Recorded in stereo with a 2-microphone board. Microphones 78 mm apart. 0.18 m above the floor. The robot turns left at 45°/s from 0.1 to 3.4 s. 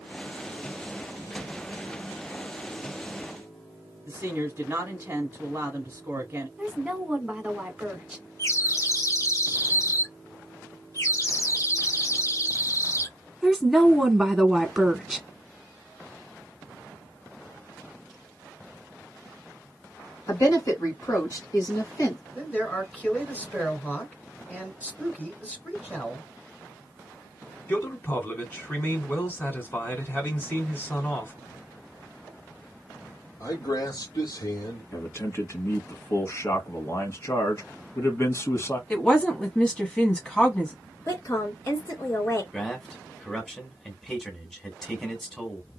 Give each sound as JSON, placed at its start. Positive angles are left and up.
{"t": 4.1, "sound": "a woman speaking", "side_deg": -25, "distance_m": 1.1}
{"t": 6.6, "sound": "a woman speaking", "side_deg": -15, "distance_m": 1.4}
{"t": 8.4, "sound": "a bird", "side_deg": 45, "distance_m": 0.8}
{"t": 13.4, "sound": "a woman speaking", "side_deg": -5, "distance_m": 1.4}
{"t": 20.3, "sound": "a woman speaking", "side_deg": 45, "distance_m": 2.0}
{"t": 22.4, "sound": "a man speaking", "side_deg": 15, "distance_m": 1.5}
{"t": 27.7, "sound": "a man speaking", "side_deg": 25, "distance_m": 1.7}
{"t": 33.4, "sound": "a man speaking", "side_deg": 55, "distance_m": 2.0}
{"t": 34.9, "sound": "a man speaking", "side_deg": 35, "distance_m": 1.3}
{"t": 38.9, "sound": "a woman speaking", "side_deg": 15, "distance_m": 1.1}
{"t": 41.1, "sound": "a woman speaking", "side_deg": 40, "distance_m": 2.0}
{"t": 42.5, "sound": "a man speaking", "side_deg": 5, "distance_m": 1.3}